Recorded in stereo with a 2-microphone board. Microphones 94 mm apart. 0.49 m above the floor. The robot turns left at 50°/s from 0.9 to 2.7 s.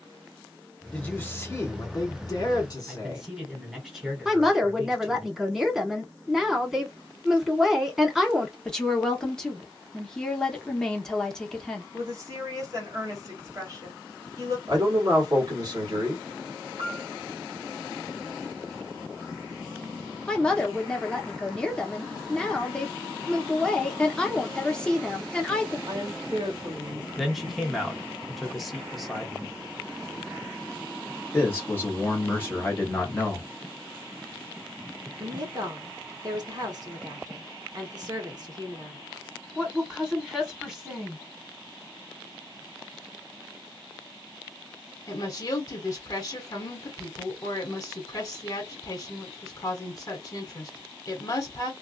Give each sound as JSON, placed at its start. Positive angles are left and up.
{"t": 0.9, "sound": "a man speaking", "azimuth_deg": 165, "distance_m": 1.7}
{"t": 2.9, "sound": "a man speaking", "side_deg": -5, "distance_m": 1.6}
{"t": 4.2, "sound": "a woman speaking", "side_deg": -5, "distance_m": 1.8}
{"t": 8.7, "sound": "a woman speaking", "side_deg": 5, "distance_m": 0.8}
{"t": 11.9, "sound": "a woman speaking", "side_deg": -35, "distance_m": 1.6}
{"t": 14.7, "sound": "a man speaking", "side_deg": -40, "distance_m": 1.7}
{"t": 16.8, "sound": "a piano", "side_deg": -60, "distance_m": 1.0}
{"t": 20.3, "sound": "a woman speaking", "side_deg": 10, "distance_m": 0.7}
{"t": 25.9, "sound": "a woman speaking", "side_deg": -50, "distance_m": 1.2}
{"t": 27.2, "sound": "a man speaking", "side_deg": 0, "distance_m": 0.8}
{"t": 31.3, "sound": "a man speaking", "side_deg": 20, "distance_m": 1.4}
{"t": 35.2, "sound": "a woman speaking", "side_deg": -45, "distance_m": 0.9}
{"t": 39.5, "sound": "a woman speaking", "side_deg": -10, "distance_m": 1.8}
{"t": 45.1, "sound": "a woman speaking", "side_deg": 40, "distance_m": 1.4}